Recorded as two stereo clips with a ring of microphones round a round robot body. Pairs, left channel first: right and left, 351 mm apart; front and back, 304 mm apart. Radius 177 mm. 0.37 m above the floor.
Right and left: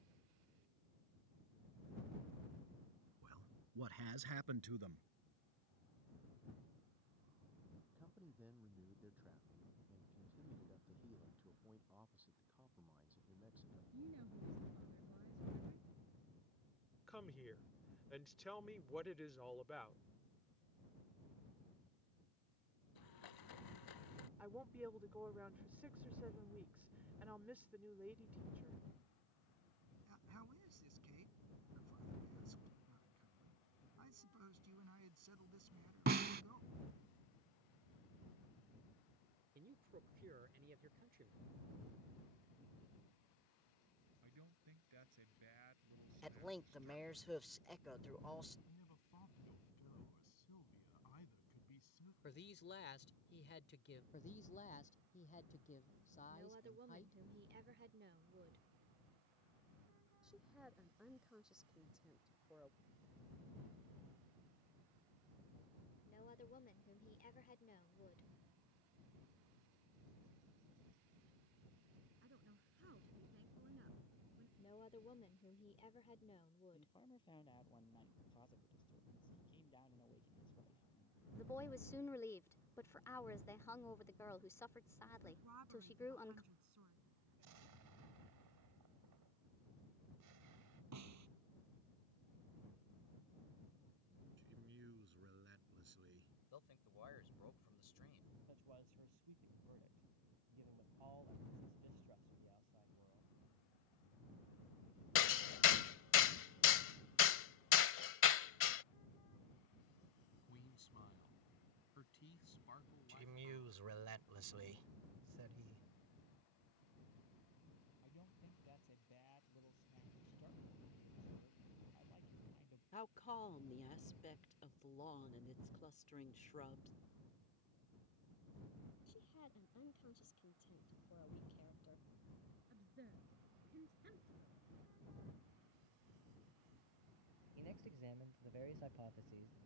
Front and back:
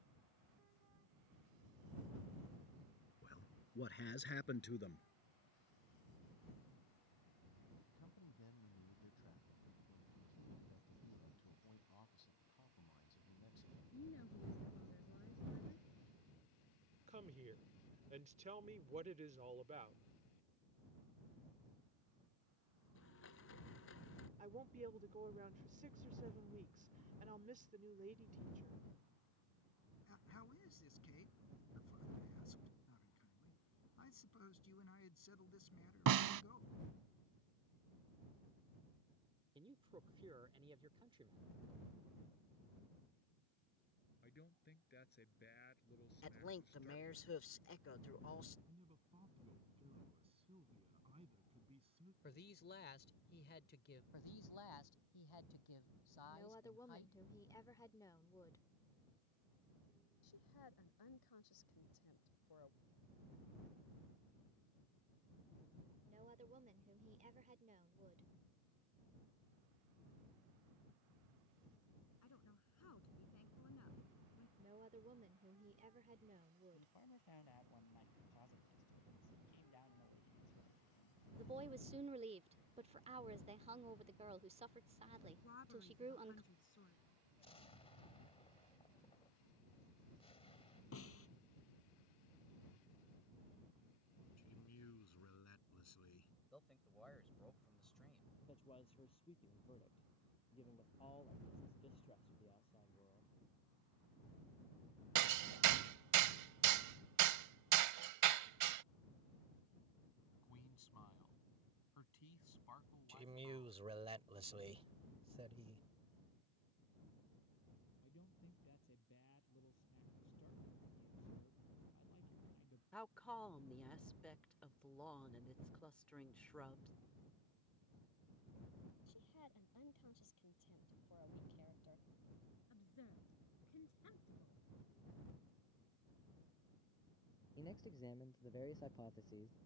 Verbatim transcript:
Well, what has happened to them? The company then renewed their traffic and continued up the Gila to a point opposite the copper mines of New Mexico. You know who is the father of lies, Margaret? Come here and tell me what it is all about. I won't be able to go around for six or seven weeks, and I'll miss the new lady teacher. Uh, how is this, Kate? Her father asked, not unkindly. I supposed you and I had settled this matter long ago. Can you procure any of your countrymen? I don't think that's a bad little snack. At length, the mare's hoofs echoed through all... I never thought that Darrow or Sylvia either could be certain. For these last, he had to give... For these last, he had to give size No other woman height. whom he ever had known would. She had an unconscious contempt for a... No other woman whom he ever had known would. I don't know how to be thankful enough. No other woman whom he ever had known would. When Farmer found out one night the cause of the disturbance, he came down and away from his room. The boy was soon relieved, but for hours they hung over the girl, who suffered sadly till she grew unconscious. She mused relentlessly. They'll think the wires broke from the stream. Such was her sweeping verdict, given with all of the distrust of the outside world. The Queen smiled. Her teeth sparkled like... She mused relentlessly, said he. I don't think that's a bad little snack to start with. I like your kind of... How calm the aspect of the lawn and its clustering shrubs. She had an unconscious contempt for a weak character. Absurd. Contemptible. He next examined the various hypotheses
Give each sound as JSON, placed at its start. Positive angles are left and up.
{"t": 3.2, "sound": "a man speaking", "azimuth_deg": 55}
{"t": 7.9, "sound": "a man speaking", "azimuth_deg": 5}
{"t": 13.9, "sound": "a woman speaking", "azimuth_deg": 45}
{"t": 17.1, "sound": "a woman speaking", "azimuth_deg": 180}
{"t": 22.9, "sound": "a blender", "azimuth_deg": -60}
{"t": 24.4, "sound": "a woman speaking", "azimuth_deg": 170}
{"t": 30.1, "sound": "a man speaking", "azimuth_deg": 45}
{"t": 36.1, "sound": "a snare drum", "azimuth_deg": 155}
{"t": 39.5, "sound": "a man speaking", "azimuth_deg": 125}
{"t": 44.2, "sound": "a man speaking", "azimuth_deg": 55}
{"t": 46.2, "sound": "a man speaking", "azimuth_deg": 0}
{"t": 48.7, "sound": "a man speaking", "azimuth_deg": -105}
{"t": 52.2, "sound": "a man speaking", "azimuth_deg": -45}
{"t": 54.1, "sound": "a man speaking", "azimuth_deg": -20}
{"t": 56.3, "sound": "a woman speaking", "azimuth_deg": 70}
{"t": 60.2, "sound": "a woman speaking", "azimuth_deg": 0}
{"t": 66.1, "sound": "a woman speaking", "azimuth_deg": -135}
{"t": 72.2, "sound": "a woman speaking", "azimuth_deg": 35}
{"t": 74.6, "sound": "a woman speaking", "azimuth_deg": -145}
{"t": 76.7, "sound": "a man speaking", "azimuth_deg": -15}
{"t": 81.3, "sound": "a woman speaking", "azimuth_deg": -160}
{"t": 85.4, "sound": "a woman speaking", "azimuth_deg": 50}
{"t": 87.4, "sound": "an explosion", "azimuth_deg": 70}
{"t": 90.9, "sound": "a snare drum", "azimuth_deg": 45}
{"t": 94.4, "sound": "a man speaking", "azimuth_deg": 30}
{"t": 96.5, "sound": "a man speaking", "azimuth_deg": -90}
{"t": 98.5, "sound": "a man speaking", "azimuth_deg": 70}
{"t": 105.2, "sound": "hammering", "azimuth_deg": -145}
{"t": 110.3, "sound": "a man speaking", "azimuth_deg": -30}
{"t": 113.1, "sound": "a man speaking", "azimuth_deg": 110}
{"t": 118.0, "sound": "a man speaking", "azimuth_deg": -60}
{"t": 122.9, "sound": "a woman speaking", "azimuth_deg": -80}
{"t": 129.1, "sound": "a woman speaking", "azimuth_deg": -40}
{"t": 132.7, "sound": "a woman speaking", "azimuth_deg": 25}
{"t": 137.6, "sound": "a man speaking", "azimuth_deg": 75}